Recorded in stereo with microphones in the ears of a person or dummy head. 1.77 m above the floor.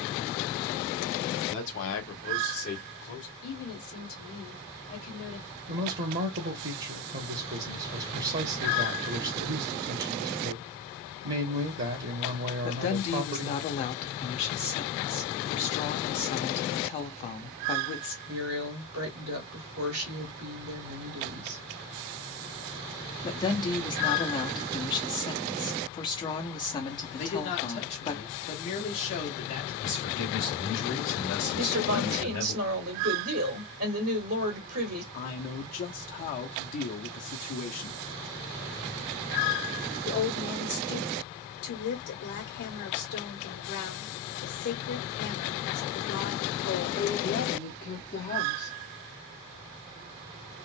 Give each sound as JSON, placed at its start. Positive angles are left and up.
{"t": 1.5, "sound": "a man speaking", "side_deg": 70, "distance_m": 1.2}
{"t": 3.4, "sound": "a woman speaking", "side_deg": 60, "distance_m": 1.6}
{"t": 5.7, "sound": "a man speaking", "side_deg": -50, "distance_m": 0.8}
{"t": 12.6, "sound": "a woman speaking", "side_deg": 35, "distance_m": 0.6}
{"t": 18.3, "sound": "a woman speaking", "side_deg": -75, "distance_m": 1.4}
{"t": 23.2, "sound": "a woman speaking", "side_deg": 25, "distance_m": 0.9}
{"t": 27.2, "sound": "a man speaking", "side_deg": 35, "distance_m": 0.9}
{"t": 29.8, "sound": "a man speaking", "side_deg": 65, "distance_m": 1.7}
{"t": 31.6, "sound": "a woman speaking", "side_deg": -75, "distance_m": 1.3}
{"t": 35.1, "sound": "a man speaking", "side_deg": 45, "distance_m": 0.8}
{"t": 40.0, "sound": "a woman speaking", "side_deg": 60, "distance_m": 1.6}
{"t": 47.0, "sound": "a woman speaking", "side_deg": 35, "distance_m": 1.2}